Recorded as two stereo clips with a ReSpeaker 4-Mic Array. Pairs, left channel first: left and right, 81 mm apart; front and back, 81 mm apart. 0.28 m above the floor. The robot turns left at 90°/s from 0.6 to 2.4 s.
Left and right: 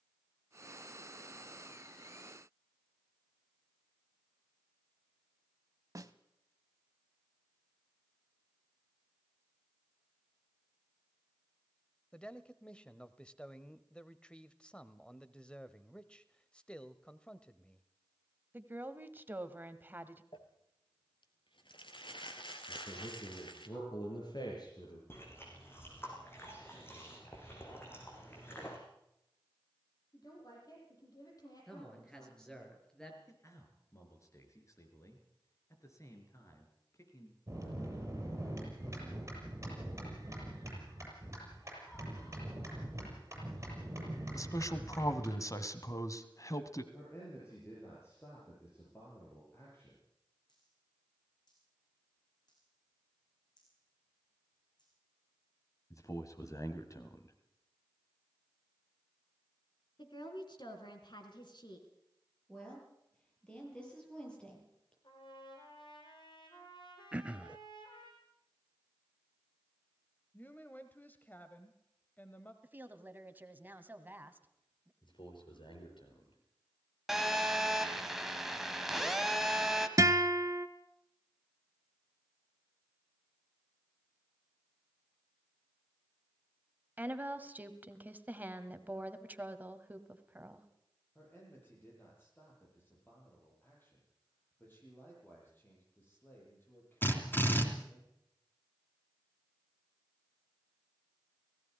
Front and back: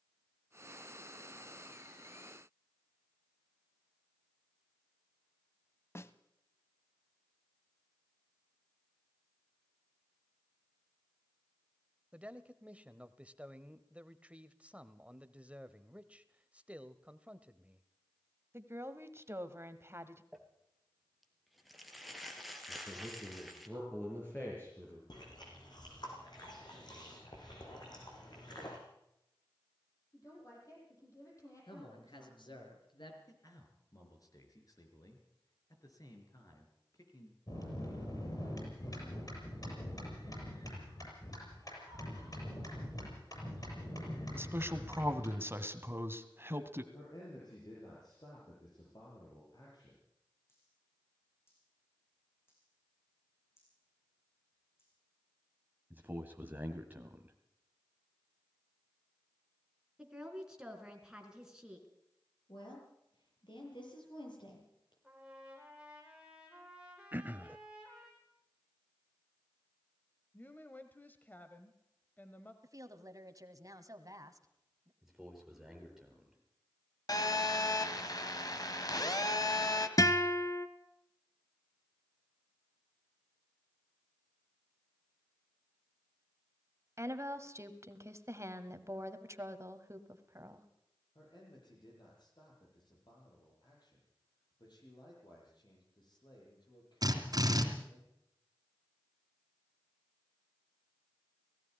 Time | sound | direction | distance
6.0 | a snare drum | 50° right | 0.8 m
12.1 | a man speaking | 140° left | 0.9 m
18.5 | a woman speaking | 145° right | 1.3 m
20.3 | crumpling | 90° left | 2 m
22.7 | a man speaking | 65° left | 5 m
25.1 | chewing | 30° left | 4.5 m
30.1 | a woman speaking | 50° left | 9.5 m
31.7 | a man speaking | 10° left | 4.5 m
33.3 | a man speaking | 40° left | 4.5 m
37.5 | a bell | 35° right | 7.5 m
44.3 | a man speaking | 125° left | 1.7 m
46.9 | a man speaking | 30° left | 6.5 m
50.5 | a dropped coin | 60° left | 9 m
55.9 | a man speaking | 120° left | 1.5 m
60.0 | a woman speaking | 100° left | 3.5 m
62.5 | a woman speaking | 15° left | 7.5 m
65.0 | a trumpet | 100° left | 5 m
67.1 | throat clearing | 145° right | 0.5 m
70.3 | a woman speaking | 45° left | 1.2 m
72.6 | a woman speaking | 150° right | 1.6 m
75.0 | a man speaking | 90° left | 6 m
77.1 | a phone buzzing | 5° right | 1.7 m
80.0 | a guitar | 40° right | 1.1 m
87.0 | a woman speaking | 150° right | 1.6 m
91.2 | a man speaking | 25° left | 8.5 m
97.0 | a drill | 150° left | 3 m